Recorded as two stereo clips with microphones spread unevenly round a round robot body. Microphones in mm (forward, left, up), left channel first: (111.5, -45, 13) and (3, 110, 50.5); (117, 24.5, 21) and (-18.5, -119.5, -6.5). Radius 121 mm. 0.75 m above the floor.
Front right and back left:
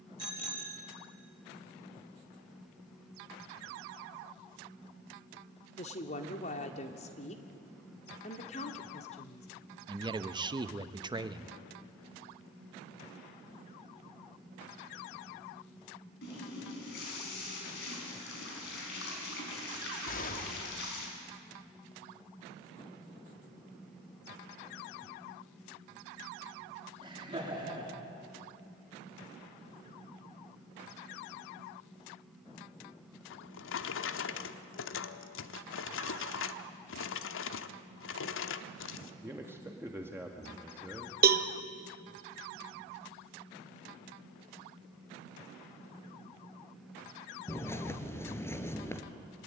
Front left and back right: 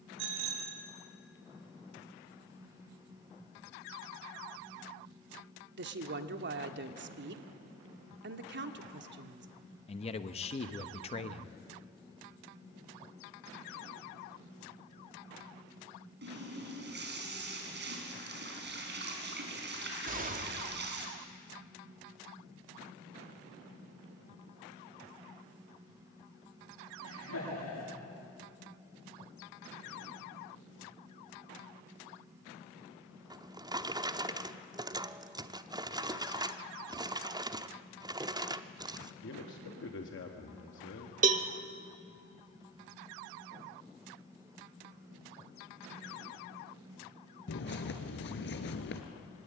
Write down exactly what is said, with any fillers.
Does she wonder why I don't speak? And the counter questions. And yet it was she who had betrayed him. The unexpected has happened, that's it.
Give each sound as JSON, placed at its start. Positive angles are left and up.
{"t": 0.2, "sound": "a bicycle bell", "azimuth_deg": -175, "distance_m": 4.0}
{"t": 5.8, "sound": "a woman speaking", "azimuth_deg": -110, "distance_m": 1.5}
{"t": 9.9, "sound": "a man speaking", "azimuth_deg": 65, "distance_m": 0.9}
{"t": 16.2, "sound": "a running tap", "azimuth_deg": -100, "distance_m": 4.5}
{"t": 20.1, "sound": "an explosion", "azimuth_deg": -95, "distance_m": 1.2}
{"t": 27.0, "sound": "laughter", "azimuth_deg": 60, "distance_m": 9.5}
{"t": 33.3, "sound": "a drawer", "azimuth_deg": -65, "distance_m": 1.0}
{"t": 39.2, "sound": "a man speaking", "azimuth_deg": 40, "distance_m": 1.5}
{"t": 41.2, "sound": "a cowbell", "azimuth_deg": 165, "distance_m": 0.7}
{"t": 47.5, "sound": "a bird", "azimuth_deg": 25, "distance_m": 2.0}